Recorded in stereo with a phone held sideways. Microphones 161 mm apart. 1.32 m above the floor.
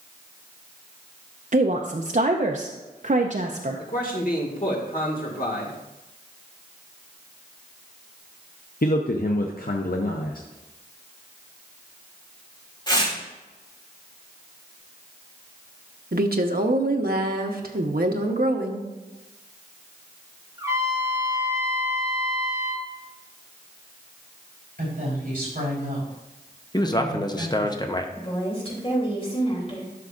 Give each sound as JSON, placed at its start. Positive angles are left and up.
{"t": 1.5, "sound": "a woman speaking", "side_deg": -50, "distance_m": 0.5}
{"t": 3.8, "sound": "a man speaking", "side_deg": 60, "distance_m": 1.8}
{"t": 8.8, "sound": "a man speaking", "side_deg": 65, "distance_m": 0.6}
{"t": 12.9, "sound": "tearing paper", "side_deg": 30, "distance_m": 2.5}
{"t": 16.1, "sound": "a woman speaking", "side_deg": -70, "distance_m": 0.9}
{"t": 20.6, "sound": "a trumpet", "side_deg": -20, "distance_m": 1.8}
{"t": 24.8, "sound": "a woman speaking", "side_deg": -55, "distance_m": 4.0}
{"t": 26.7, "sound": "a man speaking", "side_deg": 25, "distance_m": 0.7}
{"t": 28.1, "sound": "a woman speaking", "side_deg": 35, "distance_m": 3.0}